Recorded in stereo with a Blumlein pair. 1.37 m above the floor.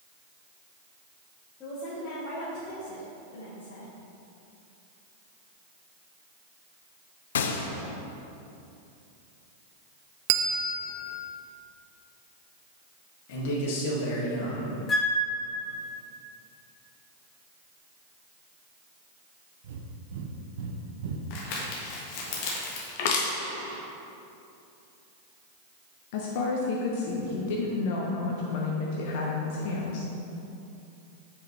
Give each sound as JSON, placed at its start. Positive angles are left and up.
{"t": 1.6, "sound": "a woman speaking", "azimuth_deg": 25, "distance_m": 1.5}
{"t": 7.3, "sound": "a gunshot", "azimuth_deg": 65, "distance_m": 0.5}
{"t": 10.3, "sound": "a bell", "azimuth_deg": -50, "distance_m": 0.6}
{"t": 13.3, "sound": "a man speaking", "azimuth_deg": 50, "distance_m": 1.9}
{"t": 14.9, "sound": "a flute", "azimuth_deg": 20, "distance_m": 1.4}
{"t": 19.6, "sound": "breathing", "azimuth_deg": -55, "distance_m": 0.6}
{"t": 21.3, "sound": "crumpling", "azimuth_deg": 45, "distance_m": 1.3}
{"t": 23.0, "sound": "crushing", "azimuth_deg": 50, "distance_m": 1.2}
{"t": 26.1, "sound": "a woman speaking", "azimuth_deg": 50, "distance_m": 0.8}